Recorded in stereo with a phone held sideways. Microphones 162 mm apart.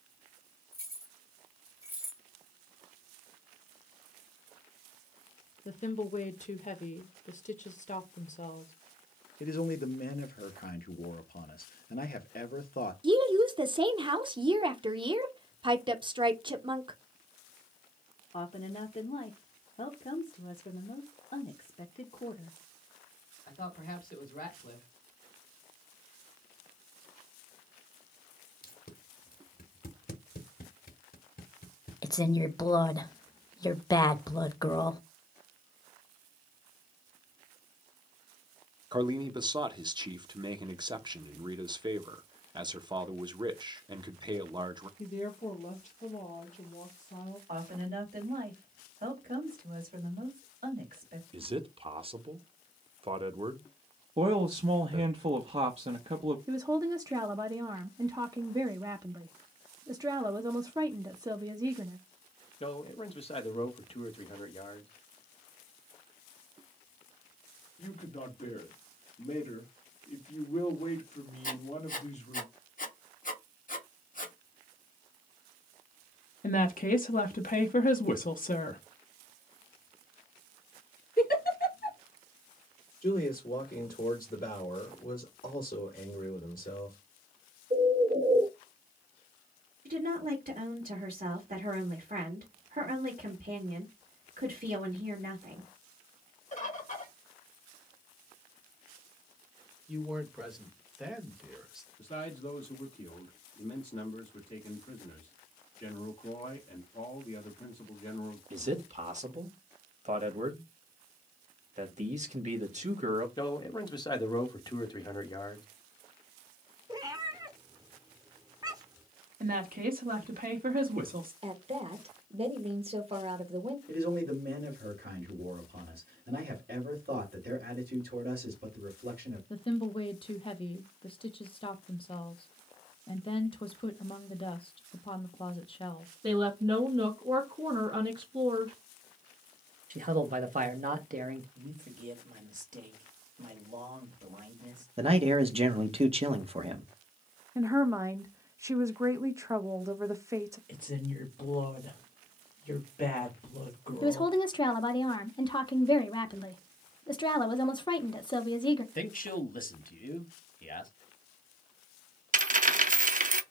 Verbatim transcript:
The thimble weighed too heavy. The stitches stopped themselves. It is only the men of her kind who war upon us, and I have ever thought... You use the same house year after year? Piped up Striped Chipmunk. Often enough in life, help comes to us from the most unexpected quarter. I thought perhaps it was Ratcliffe. It's in your blood. Your bad blood, girl. Carlini besought his chief to make an exception in Rita's favor, as her father was rich and could pay a large rent. He therefore left the lodge and walked silently. Often enough in life, help comes to us from the most unexpected. Is it possible? Thought Edward. Boil a small handful of hops and a couple of... He was holding Estrella by the arm and talking very rapidly. Estrella was almost frightened at Sylvia's eagerness. No, it runs beside the road for two or three hundred yards. You could not bear it. Later, if you will wait for me in one of these rooms. In that case, he'll have to pay for his whistle, sir. Julius, walking towards the bower, was also angry with himself. She did not like to own to herself that her only friend, her only companion, could feel and hear nothing. You weren't present then, dearest. Besides those who were killed, immense numbers were taken prisoners. General Croy and all the other principal generals... Is it possible, thought Edward, that these can be the two girls? No, it runs beside the road for two or three hundred yards. In that case, he'll have to pay for his whistles. At that, Betty leaned so far out of the window. It is only the men of her kind who war upon us, and I have ever thought that their attitude toward us is but the reflection of... The thimble weighed too heavy, the stitches stopped themselves, and then 'twas put among the dust upon the closet shelf. They left no nook or corner unexplored. She huddled by the fire, not daring. You forgive my mistake, my long blindness. The night air is generally too chilling for him. In her mind, she was greatly troubled over the fate of... It's in your blood. Your bad blood, girl. He was holding Estrella by the arm and talking very rapidly. Estrella was almost frightened at Sylvia's eagerness. Think she'll listen to you? He asked.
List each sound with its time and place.
0.7 s keys jangling: 70° right (ahead or behind), 1.5 m; by 2.2 s 10° left (ahead or behind), 0.9 m
5.7 s a woman speaking: 50° left (ahead or behind), 0.7 m
9.4 s a man speaking: 65° left (ahead or behind), 0.7 m
13.0 s a woman speaking: 30° right (ahead or behind), 0.7 m
18.3 s a woman speaking: 50° left (ahead or behind), 0.6 m
23.5 s a man speaking: 60° left (ahead or behind), 2.5 m
28.6 s tape being pulled: 65° left (ahead or behind), 0.9 m
32.0 s a woman speaking: 25° left (ahead or behind), 0.6 m
38.9 s a man speaking: 30° right (ahead or behind), 0.6 m
45.0 s a woman speaking: 50° left (ahead or behind), 1.3 m
47.5 s a woman speaking: 60° right (ahead or behind), 2 m
51.3 s a man speaking: 35° right (ahead or behind), 0.7 m
54.2 s a man speaking: 40° right (ahead or behind), 0.7 m
56.5 s a woman speaking: 25° right (ahead or behind), 0.5 m
62.6 s a man speaking: 40° left (ahead or behind), 1.0 m
67.8 s a man speaking: 45° left (ahead or behind), 1.5 m
71.4 s writing: 55° left (ahead or behind), 1.3 m
76.4 s a woman speaking: 60° left (ahead or behind), 0.7 m
81.2 s a giggle: 70° left (ahead or behind), 2 m
83.0 s a man speaking: 60° left (ahead or behind), 2 m
87.7 s a bird: 70° right (ahead or behind), 1.8 m
89.8 s a woman speaking: 65° right (ahead or behind), 1.7 m
96.5 s a bird: 50° left (ahead or behind), 1.8 m
99.9 s a man speaking: 5° right (ahead or behind), 1.2 m
102.0 s a man speaking: 35° left (ahead or behind), 2 m
108.5 s a man speaking: 45° right (ahead or behind), 1.5 m
113.4 s a man speaking: 25° left (ahead or behind), 1.1 m
116.9 s a cat meowing: 25° right (ahead or behind), 0.7 m
119.4 s a woman speaking: 65° right (ahead or behind), 1.3 m
121.4 s a woman speaking: 40° right (ahead or behind), 1.1 m
123.9 s a man speaking: 75° right (ahead or behind), 1.9 m
129.5 s a woman speaking: 35° left (ahead or behind), 0.6 m
136.2 s a woman speaking: 30° right (ahead or behind), 1.4 m
139.9 s a man speaking: 55° right (ahead or behind), 0.6 m
141.6 s a man speaking: 55° right (ahead or behind), 1.7 m
145.0 s a man speaking: 40° right (ahead or behind), 0.8 m
147.6 s a woman speaking: 20° right (ahead or behind), 0.6 m
150.7 s a woman speaking: 55° left (ahead or behind), 1.5 m
154.0 s a woman speaking: 30° left (ahead or behind), 0.7 m
158.9 s a man speaking: 60° left (ahead or behind), 0.9 m
162.3 s a dropped coin: 55° right (ahead or behind), 0.6 m